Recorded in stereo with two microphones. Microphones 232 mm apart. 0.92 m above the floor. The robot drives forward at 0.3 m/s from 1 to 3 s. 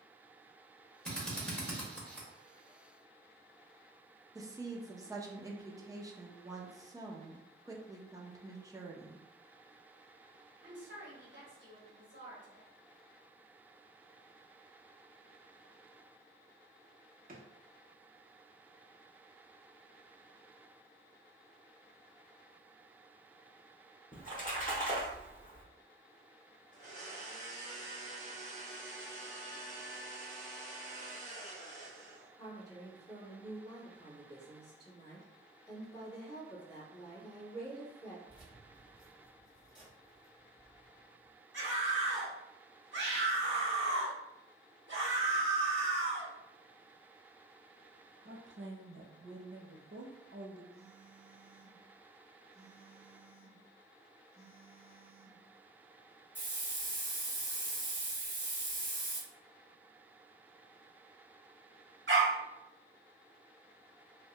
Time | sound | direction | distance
1.1 | a drill | 5° left (ahead or behind) | 1.0 m
4.3 | a woman speaking | 15° right (ahead or behind) | 0.5 m
10.6 | a woman speaking | 50° right (ahead or behind) | 1.1 m
17.3 | a drawer | 40° right (ahead or behind) | 0.6 m
24.1 | a splash | 35° left (ahead or behind) | 0.9 m
26.7 | a blender | 30° right (ahead or behind) | 0.9 m
32.4 | a woman speaking | 15° left (ahead or behind) | 1.9 m
38.3 | keys jangling | 20° left (ahead or behind) | 1.3 m
41.5 | a scream | 55° right (ahead or behind) | 0.6 m
48.2 | a woman speaking | 60° right (ahead or behind) | 0.6 m
50.7 | a phone buzzing | 10° right (ahead or behind) | 1.9 m
56.4 | a hiss | 10° left (ahead or behind) | 1.9 m
62.1 | a dog barking | 55° right (ahead or behind) | 1.0 m